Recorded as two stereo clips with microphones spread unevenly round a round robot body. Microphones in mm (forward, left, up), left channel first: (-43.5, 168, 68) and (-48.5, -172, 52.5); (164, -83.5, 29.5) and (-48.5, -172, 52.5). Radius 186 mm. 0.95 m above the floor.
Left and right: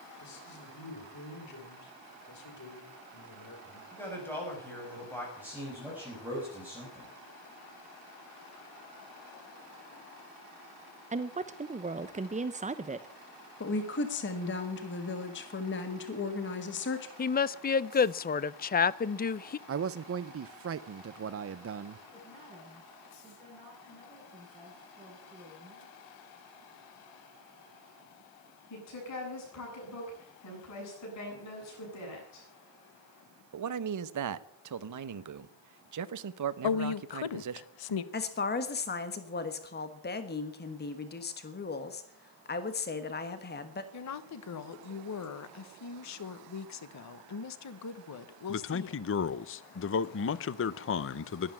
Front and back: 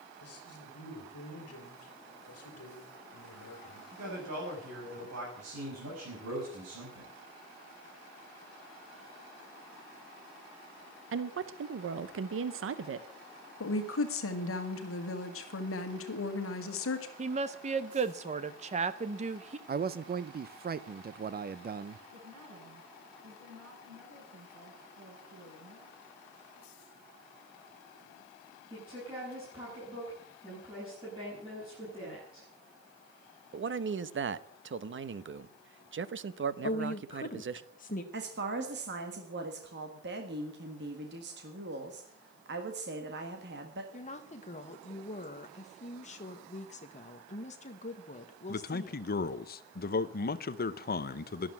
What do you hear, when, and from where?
0.2 s a man speaking: 50° left, 3.5 m
3.9 s a man speaking: 175° left, 7.5 m
5.4 s a man speaking: 175° right, 6 m
11.1 s a woman speaking: 155° right, 0.8 m
13.6 s a woman speaking: 30° left, 1.9 m
17.2 s a woman speaking: 145° left, 0.6 m
19.7 s a man speaking: 115° right, 0.6 m
22.1 s a woman speaking: 175° right, 9 m
28.7 s a woman speaking: 125° left, 8 m
33.5 s a man speaking: 120° right, 1.0 m
36.6 s a woman speaking: 80° left, 1.0 m
38.1 s a woman speaking: 150° left, 1.5 m
43.9 s a woman speaking: 70° left, 1.2 m
48.5 s a man speaking: 45° left, 0.6 m